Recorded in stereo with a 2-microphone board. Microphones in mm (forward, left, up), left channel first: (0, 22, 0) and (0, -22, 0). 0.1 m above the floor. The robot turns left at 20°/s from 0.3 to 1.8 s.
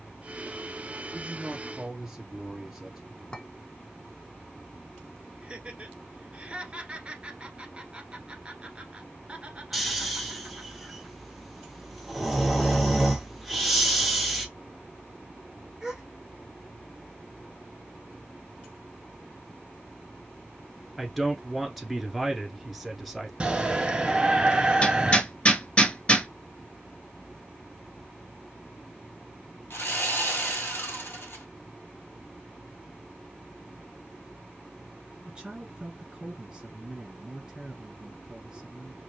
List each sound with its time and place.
1.1 s a man speaking: 15° right (ahead or behind), 2 m; by 3.2 s 5° right (ahead or behind), 2 m
3.3 s a clink: 25° left (ahead or behind), 0.7 m
5.4 s laughter: 25° right (ahead or behind), 1.4 m
9.7 s snoring: centre (ahead or behind), 1.2 m
15.8 s a gasp: 5° right (ahead or behind), 1.9 m
21.0 s a man speaking: centre (ahead or behind), 1.2 m
23.4 s a shout: 20° right (ahead or behind), 1.2 m
24.8 s hammering: 30° left (ahead or behind), 1.2 m
29.7 s sawing: 60° left (ahead or behind), 1.3 m
35.2 s a man speaking: 20° right (ahead or behind), 1.8 m